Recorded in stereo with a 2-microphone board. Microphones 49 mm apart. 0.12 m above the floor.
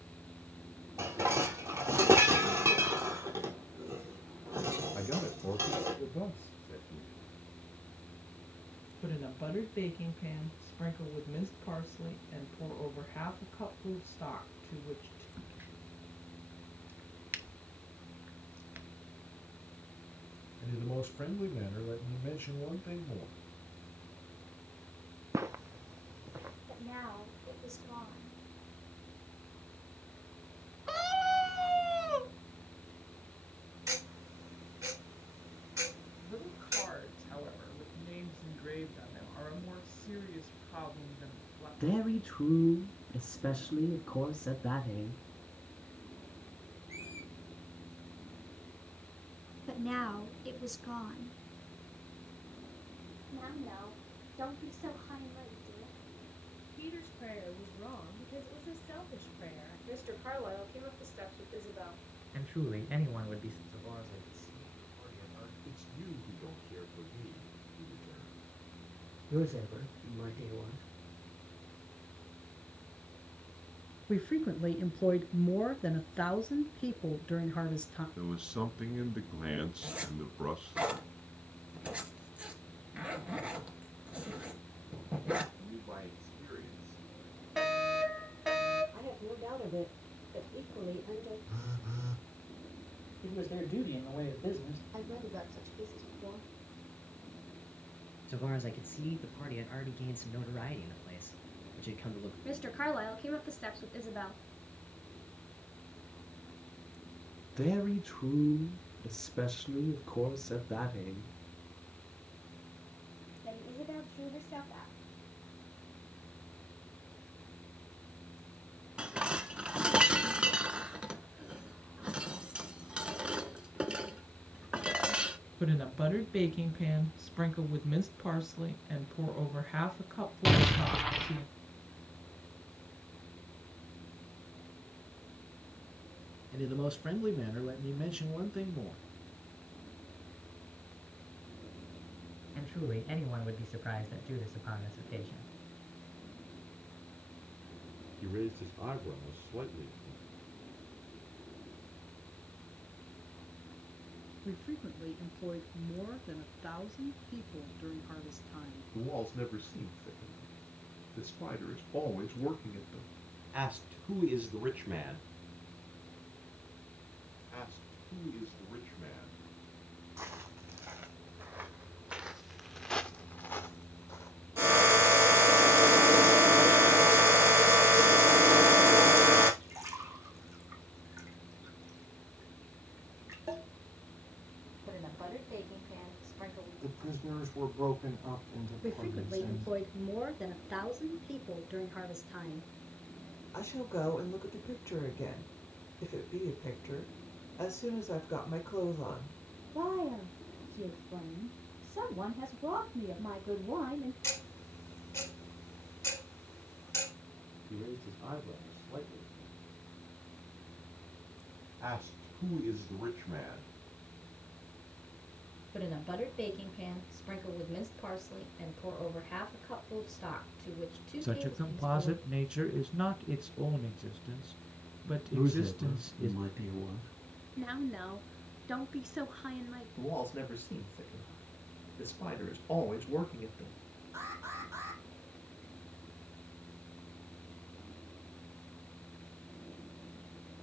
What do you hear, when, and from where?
1.0 s dishes clattering: 65° right (ahead or behind), 2 m
4.9 s a man speaking: 40° left (ahead or behind), 2.5 m
9.0 s a woman speaking: 45° left (ahead or behind), 2.5 m
15.4 s a crack: 45° right (ahead or behind), 0.9 m
20.6 s a man speaking: 45° left (ahead or behind), 2.5 m
25.3 s footsteps: 75° right (ahead or behind), 0.8 m; by 26.6 s 55° right (ahead or behind), 1.4 m
26.7 s a woman speaking: 75° right (ahead or behind), 5.5 m
30.9 s a scream: 5° right (ahead or behind), 1.4 m
33.9 s ticking: 85° right, 3.5 m
36.2 s a woman speaking: 20° left (ahead or behind), 1.9 m
41.8 s a man speaking: 25° left (ahead or behind), 1.4 m
46.9 s a squeak: 80° right, 3 m
49.7 s a woman speaking: centre (ahead or behind), 1.4 m
53.3 s a woman speaking: 75° right (ahead or behind), 4.5 m
56.8 s a woman speaking: 50° left (ahead or behind), 2.5 m
59.9 s a woman speaking: 55° right (ahead or behind), 2 m
62.3 s a man speaking: 25° right (ahead or behind), 1.6 m
63.7 s a man speaking: 75° right (ahead or behind), 4.5 m
65.7 s a man speaking: 20° right (ahead or behind), 2 m
69.3 s a man speaking: 65° right (ahead or behind), 3.5 m
74.1 s a woman speaking: 20° left (ahead or behind), 1.3 m
78.2 s a man speaking: 20° right (ahead or behind), 1.1 m
79.8 s a zipper: 25° right (ahead or behind), 1.9 m
85.6 s a man speaking: 65° right (ahead or behind), 5 m
87.6 s a fire alarm: 10° right (ahead or behind), 2.5 m
88.9 s a woman speaking: 65° right (ahead or behind), 3.5 m
91.5 s a phone buzzing: 70° right (ahead or behind), 5 m
93.2 s a man speaking: 65° left (ahead or behind), 3.5 m
94.9 s a woman speaking: 75° right (ahead or behind), 4.5 m
98.3 s a man speaking: 40° left (ahead or behind), 1.8 m
102.5 s a woman speaking: 20° left (ahead or behind), 1.6 m
107.6 s a man speaking: 10° left (ahead or behind), 2.0 m
113.4 s a woman speaking: 60° left (ahead or behind), 3.5 m
119.0 s dishes clattering: 20° right (ahead or behind), 0.7 m
125.6 s a woman speaking: 10° right (ahead or behind), 1.8 m
130.4 s an explosion: centre (ahead or behind), 1.0 m
136.5 s a man speaking: 15° right (ahead or behind), 1.4 m
142.6 s a man speaking: 5° left (ahead or behind), 1.6 m
148.2 s a man speaking: 50° right (ahead or behind), 2.0 m
154.4 s a woman speaking: 10° right (ahead or behind), 1.1 m
158.9 s a man speaking: 45° left (ahead or behind), 1.4 m
163.5 s a man speaking: 30° right (ahead or behind), 2.5 m
167.5 s a man speaking: 45° left (ahead or behind), 2 m
170.2 s footsteps: 60° right (ahead or behind), 2 m; by 175.6 s 75° left (ahead or behind), 2 m
174.6 s a drill: 60° right (ahead or behind), 2.5 m
179.6 s a splash: 80° right, 2 m
184.9 s a woman speaking: 70° right (ahead or behind), 5.5 m
186.8 s a man speaking: 70° right (ahead or behind), 4.5 m
188.8 s a woman speaking: 15° right (ahead or behind), 1.6 m
193.5 s a woman speaking: 65° left (ahead or behind), 2.5 m
199.8 s a woman speaking: 70° right (ahead or behind), 4 m
204.2 s ticking: 60° left (ahead or behind), 3.5 m
207.7 s a man speaking: 65° right (ahead or behind), 5 m
211.8 s a man speaking: 65° right (ahead or behind), 3.5 m
215.7 s a woman speaking: 15° left (ahead or behind), 2.5 m
221.2 s a man speaking: 15° right (ahead or behind), 1.2 m
225.3 s a man speaking: 60° right (ahead or behind), 3 m
227.6 s a woman speaking: 15° right (ahead or behind), 1.2 m
230.0 s a man speaking: 45° left (ahead or behind), 2.5 m
234.1 s an alarm: 65° right (ahead or behind), 5.5 m